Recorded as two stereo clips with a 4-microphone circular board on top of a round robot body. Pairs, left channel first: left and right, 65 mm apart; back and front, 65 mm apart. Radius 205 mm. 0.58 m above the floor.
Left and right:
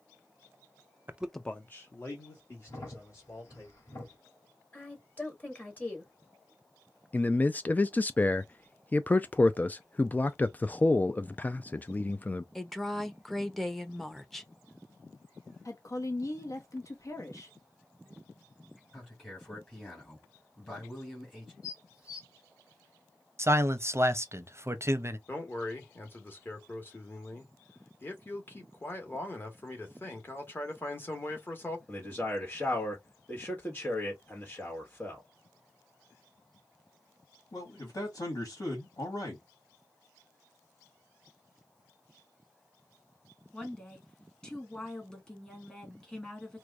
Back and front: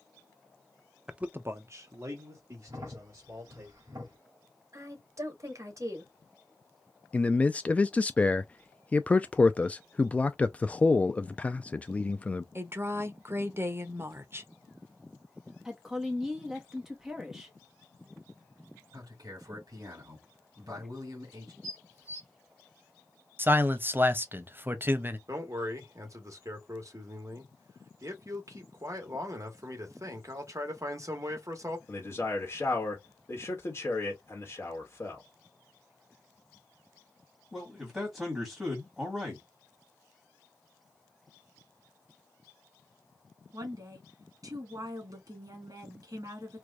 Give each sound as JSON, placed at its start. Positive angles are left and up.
{"t": 1.1, "sound": "a man speaking", "azimuth_deg": -75, "distance_m": 0.6}
{"t": 2.7, "sound": "a crack", "azimuth_deg": 40, "distance_m": 1.2}
{"t": 4.7, "sound": "a woman speaking", "azimuth_deg": 30, "distance_m": 2.0}
{"t": 7.1, "sound": "a man speaking", "azimuth_deg": 130, "distance_m": 0.6}
{"t": 12.6, "sound": "a woman speaking", "azimuth_deg": 5, "distance_m": 1.0}
{"t": 15.7, "sound": "a woman speaking", "azimuth_deg": 80, "distance_m": 1.1}
{"t": 18.9, "sound": "a man speaking", "azimuth_deg": 25, "distance_m": 2.0}
{"t": 21.6, "sound": "dishes clattering", "azimuth_deg": 55, "distance_m": 2.0}
{"t": 23.4, "sound": "a man speaking", "azimuth_deg": -55, "distance_m": 0.8}
{"t": 25.3, "sound": "a man speaking", "azimuth_deg": 35, "distance_m": 1.5}
{"t": 31.9, "sound": "a man speaking", "azimuth_deg": 145, "distance_m": 1.5}
{"t": 37.5, "sound": "a man speaking", "azimuth_deg": 75, "distance_m": 1.7}
{"t": 43.5, "sound": "a woman speaking", "azimuth_deg": 15, "distance_m": 2.0}